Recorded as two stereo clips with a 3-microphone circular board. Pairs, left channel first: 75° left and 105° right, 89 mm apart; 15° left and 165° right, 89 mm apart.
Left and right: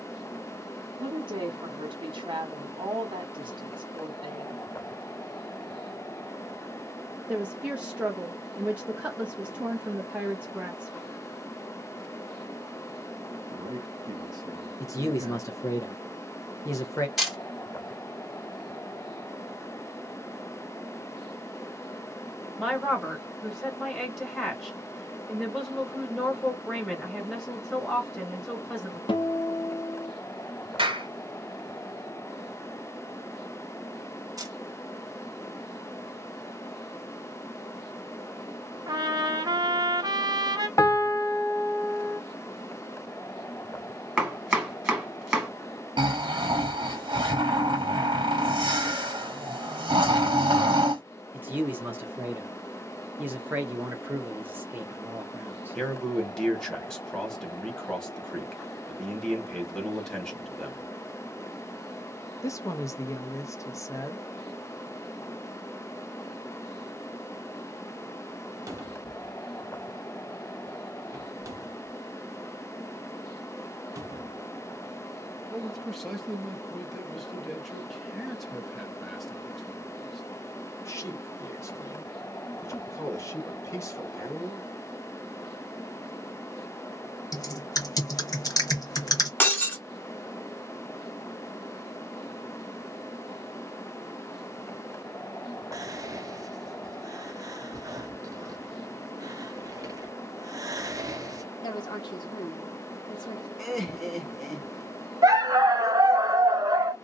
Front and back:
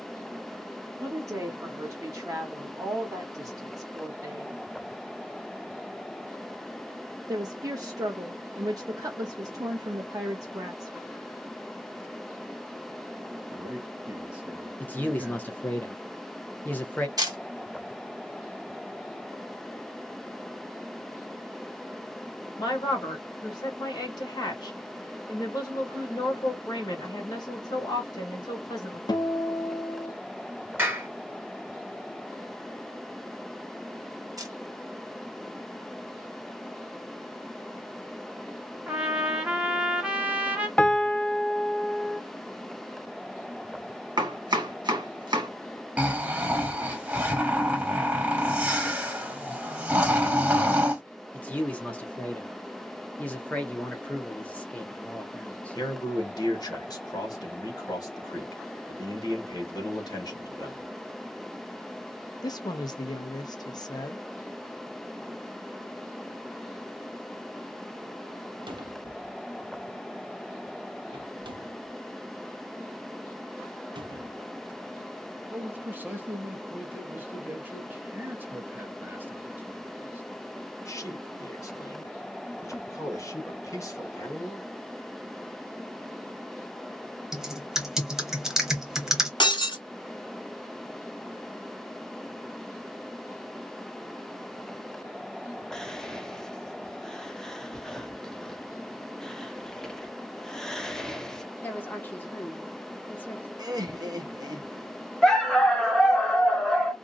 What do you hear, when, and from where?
1.0 s a woman speaking: 110° right, 1.3 m
7.3 s a woman speaking: 170° right, 0.6 m
13.5 s a man speaking: 95° right, 1.6 m
14.8 s a man speaking: 75° left, 0.6 m
17.2 s a camera shutter: 170° left, 1.3 m
22.6 s a woman speaking: straight ahead, 1.5 m
29.1 s a guitar: 55° left, 0.5 m
30.8 s a clap: 100° right, 1.1 m
34.4 s a camera shutter: 135° right, 1.0 m
38.9 s a trumpet: 95° right, 0.8 m
40.8 s a piano: 80° left, 0.5 m
44.2 s chopping: 175° left, 1.6 m
46.0 s snoring: 95° right, 1.4 m
51.3 s a man speaking: 50° right, 0.8 m
55.8 s a man speaking: 5° right, 1.5 m
62.4 s a woman speaking: 35° left, 0.7 m
68.7 s a cupboard door: 155° right, 0.6 m
75.5 s a man speaking: 160° left, 0.9 m
80.8 s a man speaking: 45° left, 1.2 m
87.3 s typing on a keyboard: 110° left, 1.0 m
89.4 s breaking glass: 5° left, 1.1 m
95.7 s whispering: 70° right, 0.7 m
101.6 s a woman speaking: 85° left, 1.2 m
103.6 s laughter: 165° left, 0.9 m
105.2 s a dog barking: 70° right, 0.8 m